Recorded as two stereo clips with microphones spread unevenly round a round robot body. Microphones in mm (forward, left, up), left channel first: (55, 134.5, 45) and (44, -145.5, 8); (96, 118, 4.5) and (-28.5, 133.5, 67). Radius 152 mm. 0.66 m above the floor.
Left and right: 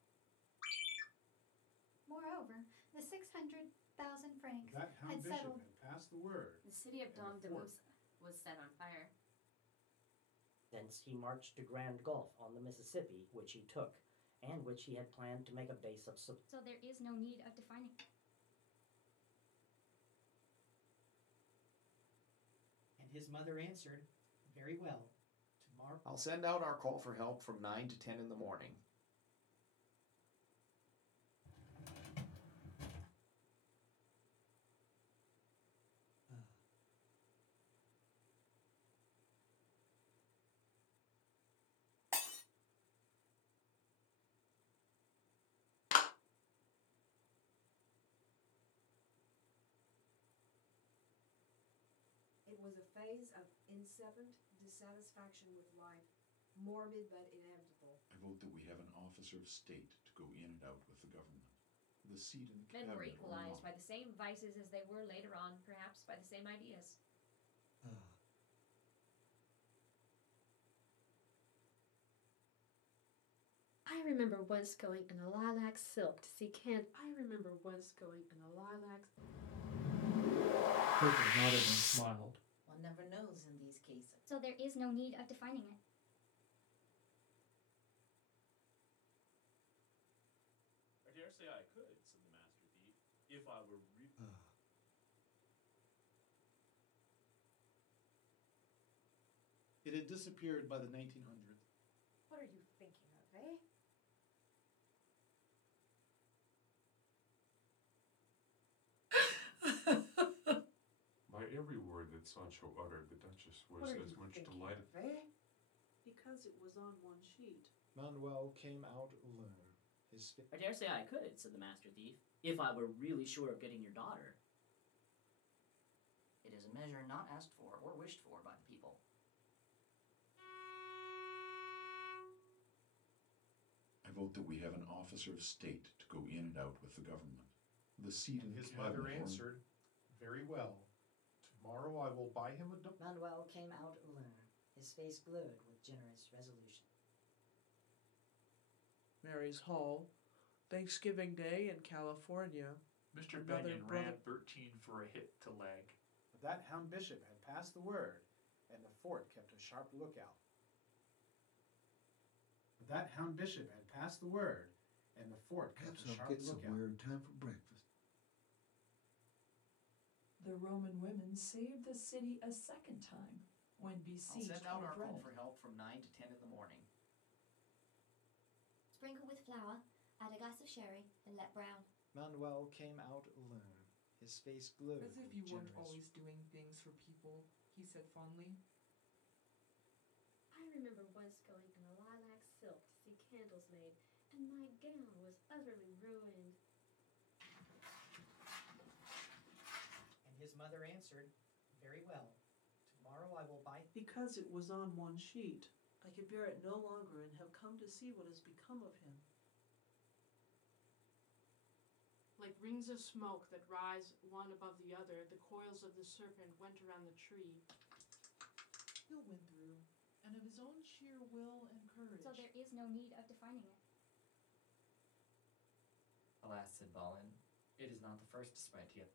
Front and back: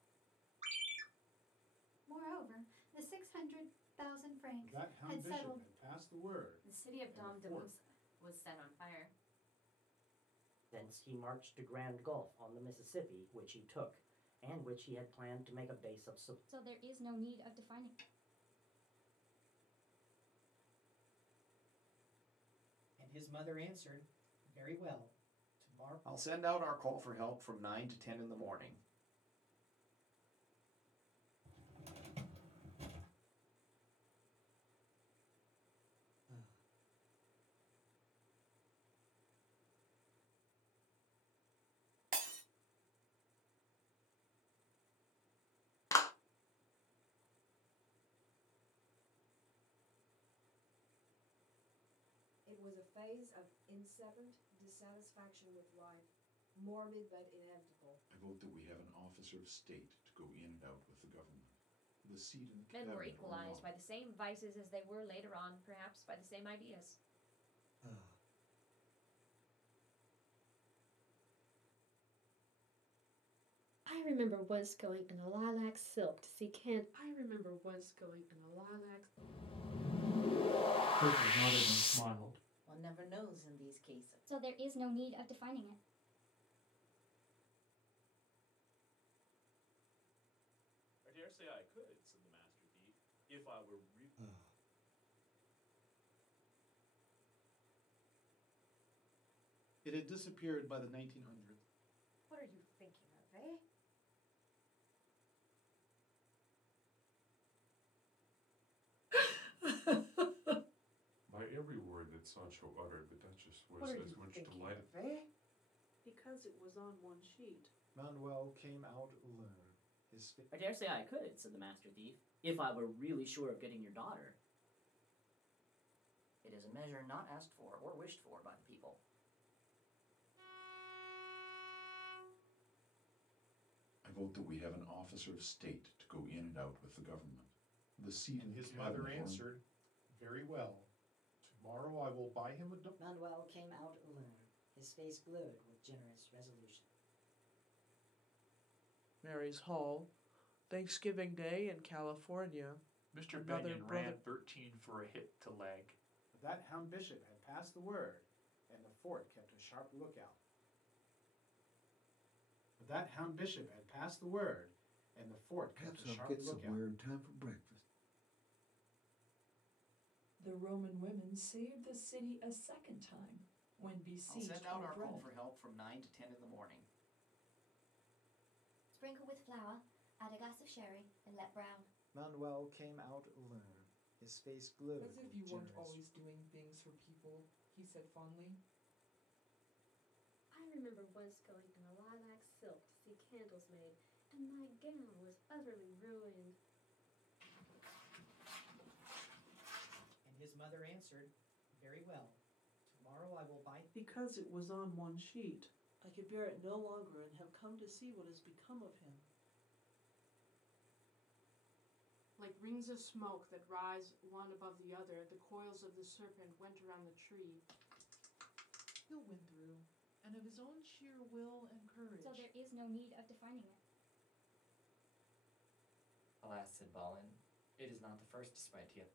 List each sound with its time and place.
0.6 s a ringtone: 135° left, 0.8 m
2.1 s a woman speaking: 50° right, 1.0 m
4.6 s a man speaking: 115° left, 1.2 m
6.6 s a woman speaking: 30° right, 1.2 m
10.7 s a man speaking: 65° right, 0.6 m
16.5 s a woman speaking: 90° left, 0.5 m
18.0 s a snare drum: 5° left, 0.8 m
23.0 s a man speaking: 150° right, 1.5 m
26.1 s a man speaking: 75° right, 0.5 m
31.4 s a cupboard door: 145° left, 1.3 m
36.3 s breathing: 110° left, 0.8 m
42.1 s breaking glass: 175° right, 0.5 m
45.9 s a clap: 25° left, 0.5 m
52.5 s a woman speaking: 125° right, 0.7 m
58.1 s a man speaking: 140° right, 0.7 m
62.7 s a woman speaking: 40° left, 0.7 m
67.8 s breathing: 90° left, 1.0 m
73.9 s a woman speaking: 130° left, 0.5 m
76.9 s a woman speaking: 175° left, 0.6 m
79.2 s a whoosh: 55° left, 0.6 m
81.0 s a man speaking: 100° right, 0.9 m
82.7 s a woman speaking: 70° left, 1.2 m
84.3 s a woman speaking: 110° left, 0.8 m
91.0 s a man speaking: 50° left, 1.5 m
94.2 s breathing: 115° left, 0.5 m
99.8 s a man speaking: 25° left, 0.9 m
102.3 s a woman speaking: 55° left, 1.6 m
109.1 s a giggle: 115° right, 0.6 m
111.3 s a man speaking: 160° left, 1.2 m
113.8 s a woman speaking: 70° left, 1.2 m
116.0 s a woman speaking: 55° left, 1.2 m
118.0 s a man speaking: 75° right, 0.5 m
120.5 s a man speaking: 50° left, 0.7 m
126.4 s a man speaking: 85° left, 1.1 m
130.4 s a violin: 85° left, 0.7 m
134.0 s a man speaking: 55° right, 0.8 m
138.4 s a man speaking: 165° right, 1.1 m
143.0 s a man speaking: 140° right, 0.8 m
149.2 s a woman speaking: 50° left, 0.6 m
153.1 s a man speaking: 70° left, 1.3 m
156.3 s a man speaking: 25° right, 0.7 m
162.8 s a man speaking: 45° left, 1.7 m
165.8 s a man speaking: 70° left, 0.7 m
170.4 s a woman speaking: 150° left, 1.6 m
174.3 s a man speaking: 55° left, 1.8 m
178.9 s a woman speaking: 65° right, 1.1 m
182.1 s a man speaking: 60° left, 0.6 m
185.0 s a woman speaking: 125° right, 0.7 m
190.5 s a woman speaking: 30° left, 1.4 m
197.4 s footsteps: 85° right, 0.8 m; by 200.1 s 135° left, 1.3 m
200.2 s a man speaking: 170° right, 1.4 m
203.9 s a woman speaking: 25° left, 1.1 m
206.0 s a woman speaking: 120° left, 1.0 m
212.4 s a woman speaking: 90° left, 1.5 m
217.7 s a crack: 30° left, 1.5 m
219.1 s a woman speaking: 25° left, 1.0 m
222.2 s a woman speaking: 165° left, 0.5 m
226.4 s a man speaking: 45° left, 1.6 m